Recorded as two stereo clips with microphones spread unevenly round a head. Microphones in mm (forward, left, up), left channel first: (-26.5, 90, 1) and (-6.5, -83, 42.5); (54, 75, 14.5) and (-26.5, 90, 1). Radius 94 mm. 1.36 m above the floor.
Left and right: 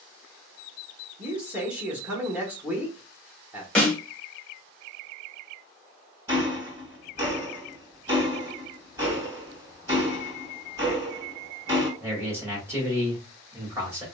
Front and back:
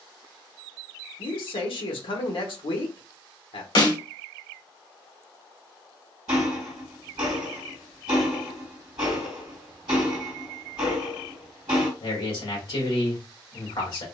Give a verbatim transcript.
You say she is coming next week? At There is an activity in process.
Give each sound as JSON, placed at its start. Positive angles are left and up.
{"t": 1.2, "sound": "a man speaking", "azimuth_deg": 0, "distance_m": 1.0}
{"t": 3.8, "sound": "a snare drum", "azimuth_deg": 15, "distance_m": 1.1}
{"t": 6.3, "sound": "ticking", "azimuth_deg": -140, "distance_m": 1.5}
{"t": 12.0, "sound": "a man speaking", "azimuth_deg": -10, "distance_m": 1.5}